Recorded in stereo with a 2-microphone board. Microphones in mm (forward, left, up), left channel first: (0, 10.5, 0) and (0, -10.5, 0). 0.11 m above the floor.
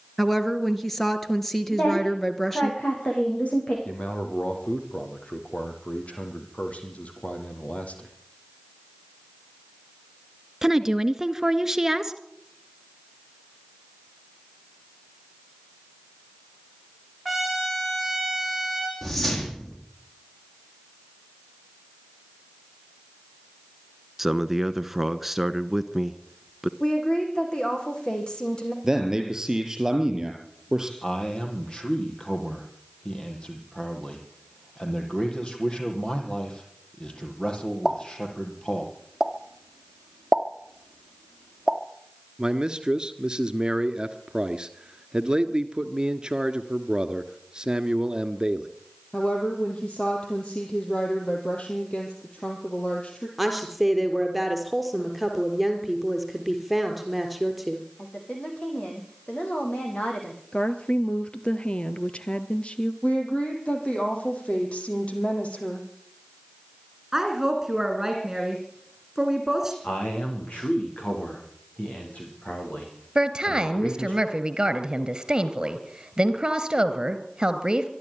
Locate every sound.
0.2 s a woman speaking: 5° left (ahead or behind), 2.5 m
1.7 s a woman speaking: 80° left, 8.5 m
3.9 s a man speaking: 75° left (ahead or behind), 4.5 m
10.6 s a woman speaking: 20° right (ahead or behind), 1.5 m
17.2 s a trumpet: 5° right (ahead or behind), 6 m
19.0 s a whoosh: 20° left (ahead or behind), 6 m
24.2 s a man speaking: 10° right (ahead or behind), 1.1 m
26.8 s a woman speaking: 45° left (ahead or behind), 5.5 m
28.8 s a man speaking: 25° right (ahead or behind), 5 m
31.0 s a man speaking: 40° left (ahead or behind), 5 m
37.9 s a pop: 20° right (ahead or behind), 2.5 m
42.4 s a man speaking: 35° right (ahead or behind), 1.5 m
49.1 s a woman speaking: 60° left (ahead or behind), 3 m
53.4 s a woman speaking: centre (ahead or behind), 3 m
58.0 s a woman speaking: 75° left (ahead or behind), 7 m
60.5 s a woman speaking: 50° left (ahead or behind), 1.8 m
63.0 s a woman speaking: 65° left (ahead or behind), 5.5 m
67.1 s a woman speaking: 20° right (ahead or behind), 6.5 m
69.8 s a man speaking: 65° left (ahead or behind), 8.5 m
73.2 s a woman speaking: 35° right (ahead or behind), 2 m